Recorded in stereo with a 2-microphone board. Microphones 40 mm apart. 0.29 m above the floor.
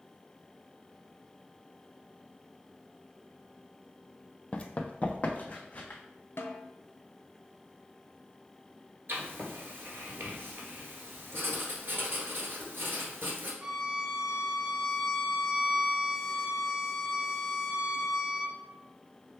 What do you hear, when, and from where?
4.5 s running footsteps: 25° left (ahead or behind), 0.5 m; by 6.0 s 35° left (ahead or behind), 1.4 m
6.4 s a snare drum: 80° left, 0.8 m
9.1 s writing: 70° right (ahead or behind), 1.5 m
13.6 s a violin: 15° right (ahead or behind), 0.5 m